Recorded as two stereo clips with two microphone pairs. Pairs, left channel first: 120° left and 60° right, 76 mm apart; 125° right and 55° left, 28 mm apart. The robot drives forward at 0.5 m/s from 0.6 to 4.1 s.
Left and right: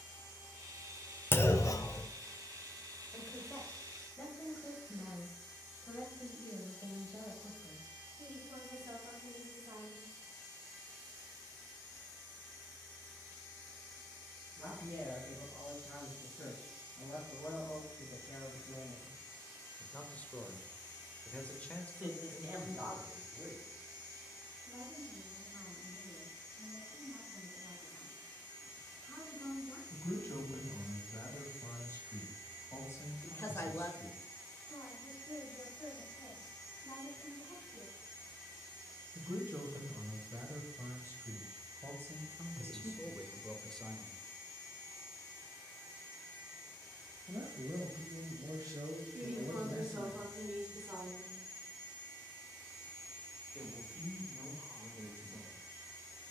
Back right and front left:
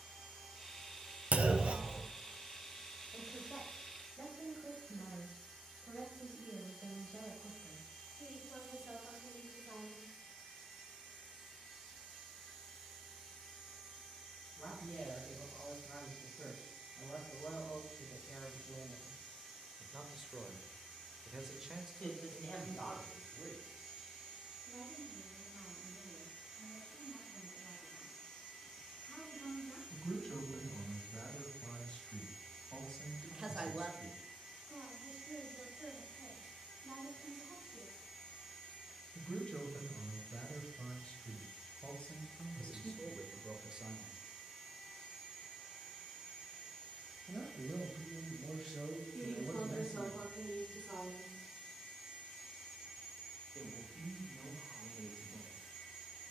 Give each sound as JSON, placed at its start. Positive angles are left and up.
{"t": 1.3, "sound": "a clunk", "azimuth_deg": 65, "distance_m": 0.6}
{"t": 3.1, "sound": "a woman speaking", "azimuth_deg": 180, "distance_m": 1.2}
{"t": 8.2, "sound": "a woman speaking", "azimuth_deg": -70, "distance_m": 2.0}
{"t": 14.6, "sound": "a man speaking", "azimuth_deg": -165, "distance_m": 3.0}
{"t": 19.8, "sound": "a man speaking", "azimuth_deg": 105, "distance_m": 0.9}
{"t": 21.9, "sound": "a man speaking", "azimuth_deg": -120, "distance_m": 2.5}
{"t": 24.7, "sound": "a woman speaking", "azimuth_deg": -165, "distance_m": 3.5}
{"t": 29.9, "sound": "a man speaking", "azimuth_deg": 170, "distance_m": 1.9}
{"t": 33.2, "sound": "a woman speaking", "azimuth_deg": 105, "distance_m": 1.2}
{"t": 34.7, "sound": "a woman speaking", "azimuth_deg": 140, "distance_m": 3.0}
{"t": 39.1, "sound": "a man speaking", "azimuth_deg": -105, "distance_m": 1.7}
{"t": 42.6, "sound": "a man speaking", "azimuth_deg": 50, "distance_m": 0.8}
{"t": 47.3, "sound": "a man speaking", "azimuth_deg": -45, "distance_m": 1.3}
{"t": 49.1, "sound": "a woman speaking", "azimuth_deg": -135, "distance_m": 3.0}
{"t": 53.5, "sound": "a woman speaking", "azimuth_deg": -10, "distance_m": 1.5}